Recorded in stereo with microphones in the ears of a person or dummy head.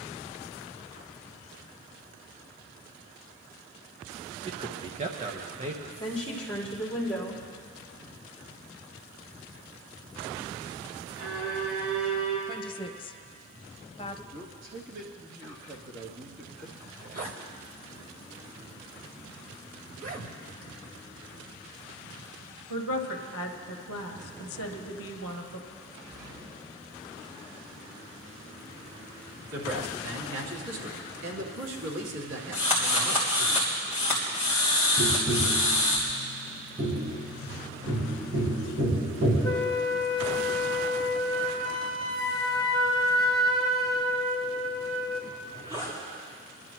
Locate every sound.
4.5 s a man speaking: 30° right (ahead or behind), 1.1 m
6.0 s a woman speaking: 5° left (ahead or behind), 2.5 m
11.2 s a violin: 55° right (ahead or behind), 5 m
12.5 s a woman speaking: 25° left (ahead or behind), 0.8 m
14.3 s a man speaking: 60° right (ahead or behind), 2 m
16.8 s a zipper: 35° right (ahead or behind), 1.2 m
22.7 s a woman speaking: 70° left (ahead or behind), 1.2 m
25.7 s a cupboard door: 15° right (ahead or behind), 6.5 m
29.5 s a man speaking: 80° right, 2.5 m
32.5 s a drill: 15° right (ahead or behind), 3 m
35.0 s tapping: 40° right (ahead or behind), 3 m
39.4 s a flute: 20° left (ahead or behind), 0.8 m
45.3 s a zipper: 20° right (ahead or behind), 4.5 m